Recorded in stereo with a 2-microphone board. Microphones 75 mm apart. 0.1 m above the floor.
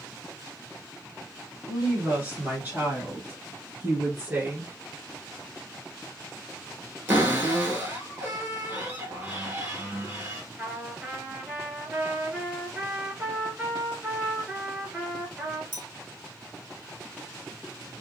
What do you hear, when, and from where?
1.6 s a woman speaking: 20° right (ahead or behind), 1.9 m; by 4.7 s 25° right (ahead or behind), 1.9 m
7.1 s a cupboard door: 30° right (ahead or behind), 1.4 m
10.6 s a trumpet: 20° right (ahead or behind), 1.8 m
15.7 s a clink: 60° right (ahead or behind), 1.7 m